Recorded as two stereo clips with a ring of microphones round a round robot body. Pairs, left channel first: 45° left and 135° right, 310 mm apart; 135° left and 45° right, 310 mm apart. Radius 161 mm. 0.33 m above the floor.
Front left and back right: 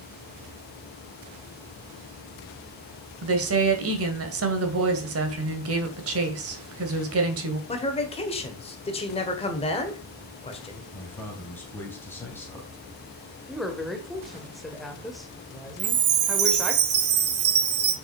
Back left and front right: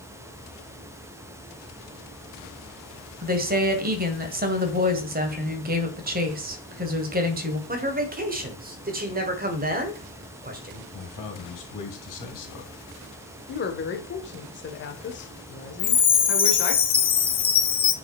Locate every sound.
3.2 s a woman speaking: 100° right, 1.6 m
7.7 s a man speaking: 10° right, 1.5 m
10.9 s a man speaking: 130° left, 2.5 m
13.5 s a woman speaking: 135° left, 1.4 m
15.8 s a chime: 155° right, 1.1 m